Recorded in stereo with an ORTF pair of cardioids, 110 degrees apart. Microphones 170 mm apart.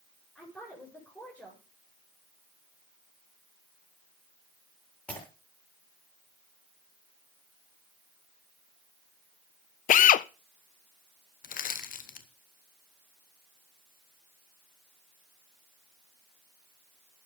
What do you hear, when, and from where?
0.3 s a woman speaking: 5° left, 7 m
5.1 s breaking glass: 5° left, 9 m
9.9 s a drill: 55° left, 0.6 m
11.4 s crushing: 55° left, 2 m